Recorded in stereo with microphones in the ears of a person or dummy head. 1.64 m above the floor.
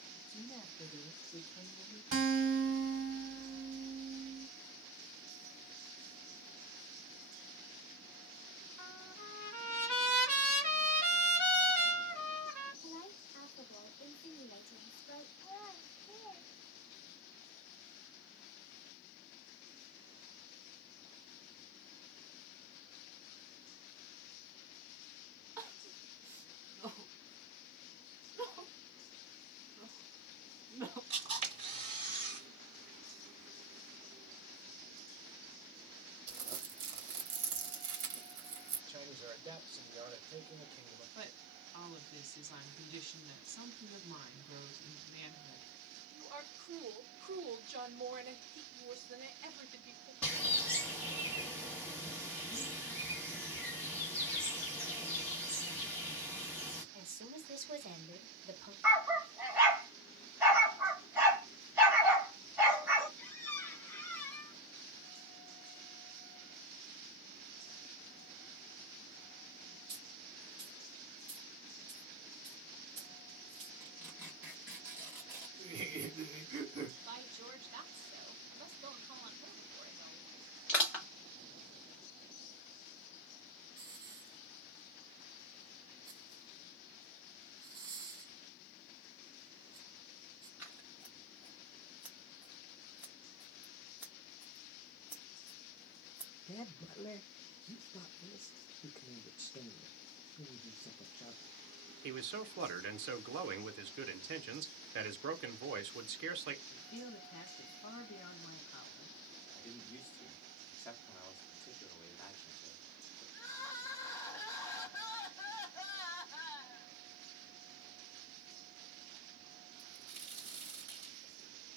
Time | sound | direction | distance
0.3 | a woman speaking | 15° left (ahead or behind) | 0.9 m
2.1 | a guitar | 45° right (ahead or behind) | 2.5 m
8.8 | a trumpet | 10° left (ahead or behind) | 1.7 m
12.8 | a woman speaking | 55° left (ahead or behind) | 0.9 m
15.4 | a child speaking | 20° left (ahead or behind) | 0.5 m
25.6 | crying | 15° right (ahead or behind) | 1.0 m
31.1 | a camera shutter | 35° right (ahead or behind) | 2.5 m
36.3 | crumpling | 65° right (ahead or behind) | 2.0 m
38.9 | a man speaking | 25° right (ahead or behind) | 1.2 m
41.1 | a woman speaking | 80° right | 1.9 m
46.1 | a woman speaking | 60° right (ahead or behind) | 1.4 m
50.2 | a bird | 10° left (ahead or behind) | 1.0 m
56.9 | a woman speaking | 45° right (ahead or behind) | 2 m
58.8 | a dog barking | 5° right (ahead or behind) | 1.7 m
63.2 | a squeak | 15° left (ahead or behind) | 1.0 m
69.9 | a dropped coin | 25° right (ahead or behind) | 1.2 m
73.8 | tearing paper | 10° right (ahead or behind) | 0.9 m
75.6 | laughter | 30° right (ahead or behind) | 1.3 m
77.1 | a woman speaking | 50° right (ahead or behind) | 2.0 m
80.7 | crushing | 10° left (ahead or behind) | 1.0 m
83.8 | a hiss | 25° right (ahead or behind) | 0.9 m
90.6 | scissors | 5° right (ahead or behind) | 1.2 m
96.5 | a man speaking | 25° left (ahead or behind) | 0.5 m
102.0 | a man speaking | 55° right (ahead or behind) | 0.8 m
106.7 | a man speaking | 50° left (ahead or behind) | 0.7 m
109.5 | a man speaking | 20° left (ahead or behind) | 0.9 m
113.3 | crying | 20° left (ahead or behind) | 0.8 m
119.8 | a crack | 40° right (ahead or behind) | 2.5 m